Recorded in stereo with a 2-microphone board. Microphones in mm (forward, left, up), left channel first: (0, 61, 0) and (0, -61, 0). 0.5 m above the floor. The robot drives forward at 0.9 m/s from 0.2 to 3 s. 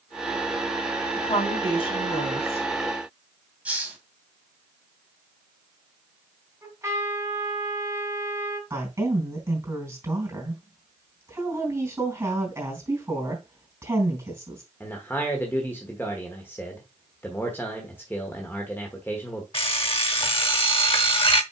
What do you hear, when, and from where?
1.2 s a woman speaking: 45° left (ahead or behind), 4 m; by 2.7 s 60° left (ahead or behind), 3 m
3.6 s a hiss: 10° right (ahead or behind), 1.7 m
6.6 s a trumpet: 25° right (ahead or behind), 4 m
8.7 s a woman speaking: 25° right (ahead or behind), 4 m
14.8 s a man speaking: 20° left (ahead or behind), 1.3 m
19.5 s an alarm clock: 50° left (ahead or behind), 0.9 m